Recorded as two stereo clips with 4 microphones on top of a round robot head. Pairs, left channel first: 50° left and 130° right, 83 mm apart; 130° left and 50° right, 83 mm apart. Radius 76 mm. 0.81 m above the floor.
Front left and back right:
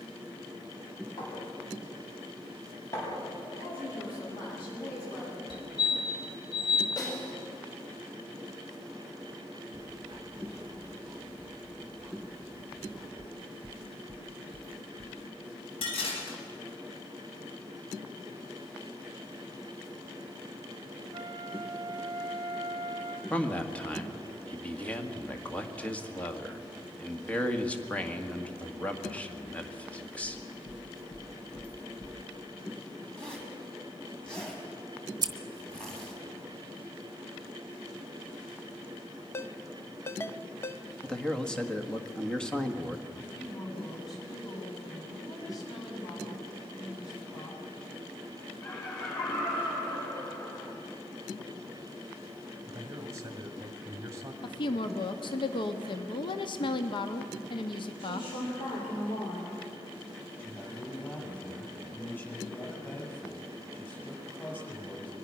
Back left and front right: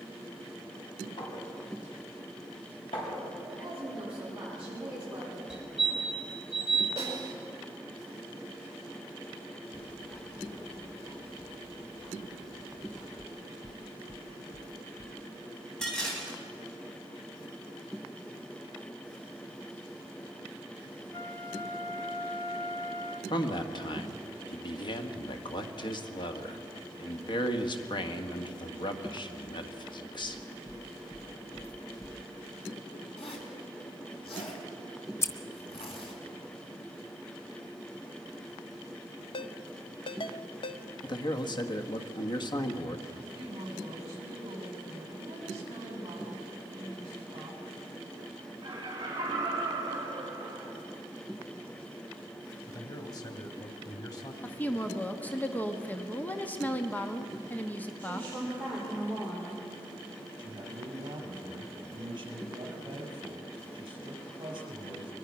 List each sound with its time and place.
1.2 s a clink: 100° left, 5 m
3.4 s a woman speaking: 30° left, 8.5 m
5.5 s a fire alarm: 30° left, 5.5 m
7.0 s a snare drum: 5° left, 5 m
9.7 s ticking: 135° left, 6.5 m
13.2 s footsteps: 145° right, 0.9 m; by 15.2 s 170° left, 1.9 m
15.8 s dishes clattering: 50° left, 4 m
21.1 s a flute: 175° right, 0.7 m
23.3 s a man speaking: 120° left, 1.7 m
30.2 s footsteps: 70° left, 3 m
33.2 s a zipper: 130° left, 3.5 m
35.2 s scissors: 170° right, 1.1 m
39.3 s a ringtone: 110° left, 0.8 m
41.0 s a man speaking: 125° left, 1.6 m
43.1 s a woman speaking: 5° left, 6 m
48.6 s laughter: straight ahead, 7.5 m
52.7 s a man speaking: 175° left, 2 m
54.4 s a woman speaking: 60° left, 1.1 m
58.0 s a woman speaking: 65° left, 4 m
60.4 s a man speaking: 15° right, 5.5 m